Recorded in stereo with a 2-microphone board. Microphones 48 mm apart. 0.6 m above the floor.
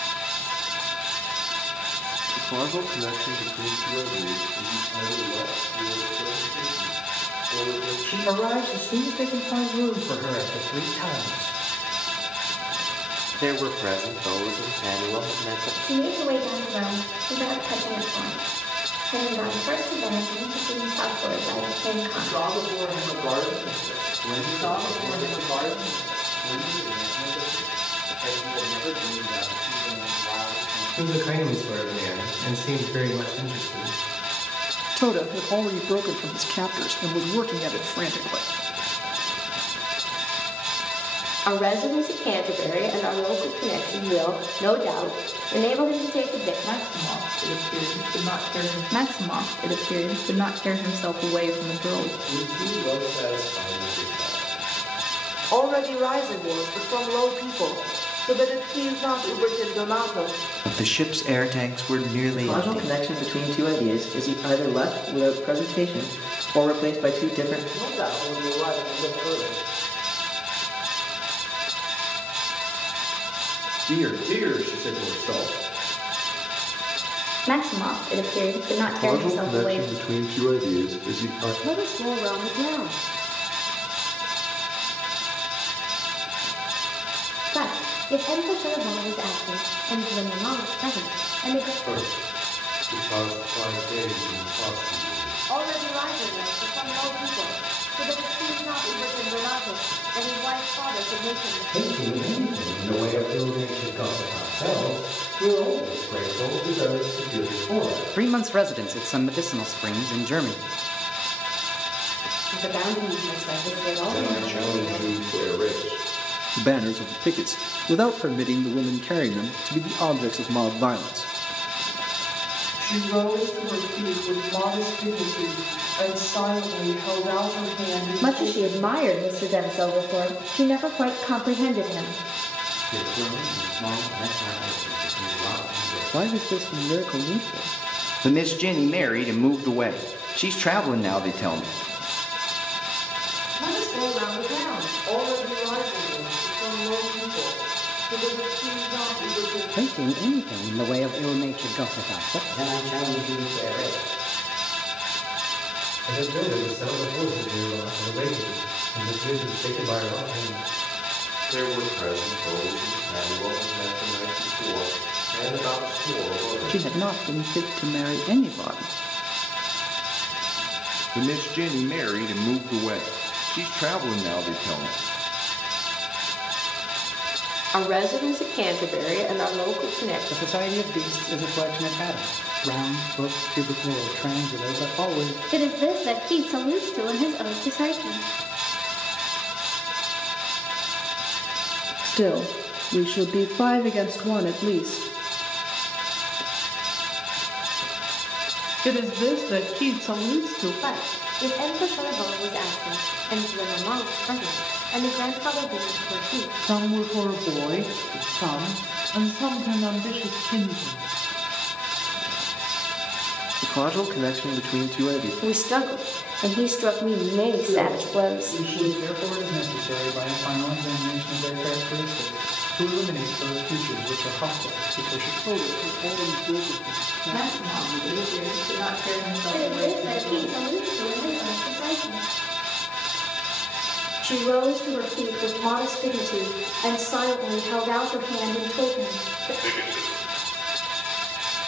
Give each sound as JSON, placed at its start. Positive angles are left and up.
{"t": 2.4, "sound": "a man speaking", "side_deg": -35, "distance_m": 0.9}
{"t": 8.0, "sound": "a man speaking", "side_deg": 45, "distance_m": 2.5}
{"t": 13.4, "sound": "a man speaking", "side_deg": -55, "distance_m": 1.2}
{"t": 15.8, "sound": "a woman speaking", "side_deg": -60, "distance_m": 3.0}
{"t": 22.1, "sound": "a man speaking", "side_deg": -45, "distance_m": 4.5}
{"t": 24.4, "sound": "a man speaking", "side_deg": 30, "distance_m": 3.5}
{"t": 31.0, "sound": "a man speaking", "side_deg": -15, "distance_m": 5.0}
{"t": 35.0, "sound": "a woman speaking", "side_deg": 5, "distance_m": 0.7}
{"t": 41.5, "sound": "a woman speaking", "side_deg": 50, "distance_m": 1.4}
{"t": 46.6, "sound": "a woman speaking", "side_deg": 50, "distance_m": 2.0}
{"t": 48.9, "sound": "a woman speaking", "side_deg": -20, "distance_m": 1.0}
{"t": 52.3, "sound": "a man speaking", "side_deg": 60, "distance_m": 3.0}
{"t": 55.5, "sound": "a woman speaking", "side_deg": 10, "distance_m": 1.6}
{"t": 60.6, "sound": "a man speaking", "side_deg": -10, "distance_m": 1.0}
{"t": 62.4, "sound": "a man speaking", "side_deg": 10, "distance_m": 1.1}
{"t": 67.7, "sound": "a man speaking", "side_deg": 60, "distance_m": 1.7}
{"t": 73.9, "sound": "a man speaking", "side_deg": -55, "distance_m": 2.0}
{"t": 77.5, "sound": "a woman speaking", "side_deg": 5, "distance_m": 2.0}
{"t": 78.9, "sound": "a man speaking", "side_deg": -5, "distance_m": 1.1}
{"t": 81.6, "sound": "a woman speaking", "side_deg": -40, "distance_m": 0.8}
{"t": 87.5, "sound": "a woman speaking", "side_deg": 5, "distance_m": 1.4}
{"t": 91.8, "sound": "a man speaking", "side_deg": 70, "distance_m": 3.0}
{"t": 95.5, "sound": "a woman speaking", "side_deg": -55, "distance_m": 1.5}
{"t": 101.7, "sound": "a man speaking", "side_deg": 0, "distance_m": 3.5}
{"t": 108.2, "sound": "a man speaking", "side_deg": -15, "distance_m": 0.6}
{"t": 112.5, "sound": "a woman speaking", "side_deg": 60, "distance_m": 2.5}
{"t": 114.0, "sound": "a man speaking", "side_deg": -5, "distance_m": 2.5}
{"t": 116.6, "sound": "a man speaking", "side_deg": -15, "distance_m": 0.5}
{"t": 122.8, "sound": "a woman speaking", "side_deg": 75, "distance_m": 3.5}
{"t": 128.2, "sound": "a woman speaking", "side_deg": -35, "distance_m": 0.9}
{"t": 132.9, "sound": "a man speaking", "side_deg": 30, "distance_m": 4.5}
{"t": 136.1, "sound": "a man speaking", "side_deg": -20, "distance_m": 0.6}
{"t": 138.2, "sound": "a man speaking", "side_deg": 20, "distance_m": 0.8}
{"t": 143.6, "sound": "a woman speaking", "side_deg": -10, "distance_m": 5.5}
{"t": 145.1, "sound": "a woman speaking", "side_deg": -15, "distance_m": 2.5}
{"t": 149.8, "sound": "a man speaking", "side_deg": 25, "distance_m": 0.6}
{"t": 152.5, "sound": "a man speaking", "side_deg": 25, "distance_m": 4.5}
{"t": 156.1, "sound": "a man speaking", "side_deg": -50, "distance_m": 4.5}
{"t": 161.5, "sound": "a man speaking", "side_deg": 0, "distance_m": 4.0}
{"t": 166.7, "sound": "a woman speaking", "side_deg": -5, "distance_m": 0.6}
{"t": 171.2, "sound": "a man speaking", "side_deg": -30, "distance_m": 0.7}
{"t": 177.7, "sound": "a woman speaking", "side_deg": -15, "distance_m": 1.3}
{"t": 180.3, "sound": "a man speaking", "side_deg": 35, "distance_m": 1.1}
{"t": 185.5, "sound": "a woman speaking", "side_deg": -20, "distance_m": 1.1}
{"t": 192.1, "sound": "a woman speaking", "side_deg": 25, "distance_m": 0.7}
{"t": 198.8, "sound": "a woman speaking", "side_deg": 5, "distance_m": 1.1}
{"t": 200.8, "sound": "a woman speaking", "side_deg": 55, "distance_m": 1.6}
{"t": 206.7, "sound": "a woman speaking", "side_deg": -40, "distance_m": 1.2}
{"t": 213.6, "sound": "a man speaking", "side_deg": 25, "distance_m": 0.7}
{"t": 215.4, "sound": "a woman speaking", "side_deg": -25, "distance_m": 1.1}
{"t": 217.5, "sound": "a woman speaking", "side_deg": -40, "distance_m": 4.0}
{"t": 219.0, "sound": "a man speaking", "side_deg": -20, "distance_m": 2.5}
{"t": 225.4, "sound": "a woman speaking", "side_deg": -30, "distance_m": 1.1}
{"t": 227.3, "sound": "a woman speaking", "side_deg": -40, "distance_m": 5.0}
{"t": 229.5, "sound": "a woman speaking", "side_deg": -45, "distance_m": 3.0}
{"t": 234.2, "sound": "a woman speaking", "side_deg": 5, "distance_m": 1.6}
{"t": 239.6, "sound": "a man speaking", "side_deg": 45, "distance_m": 4.0}